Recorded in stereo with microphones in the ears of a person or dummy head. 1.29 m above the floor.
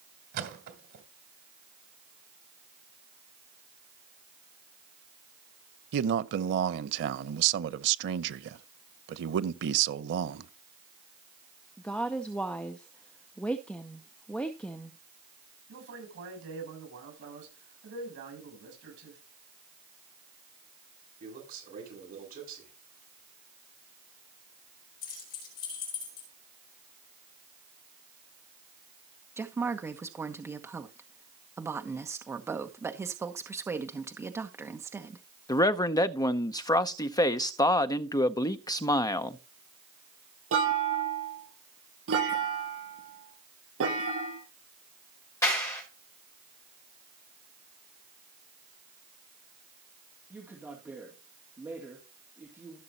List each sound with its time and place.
0.3 s a thud: 60° right (ahead or behind), 2 m
5.9 s a man speaking: 65° right (ahead or behind), 0.8 m
11.8 s a woman speaking: 5° left (ahead or behind), 0.6 m
15.7 s a man speaking: 75° right (ahead or behind), 8 m
21.2 s a man speaking: 50° right (ahead or behind), 7.5 m
25.0 s keys jangling: 45° left (ahead or behind), 4 m
29.4 s a woman speaking: 15° right (ahead or behind), 1.0 m
35.5 s a man speaking: 20° left (ahead or behind), 0.5 m
40.5 s a clunk: 80° right, 7.5 m
45.4 s a clap: 15° left (ahead or behind), 4.5 m
50.3 s a man speaking: 10° right (ahead or behind), 2.5 m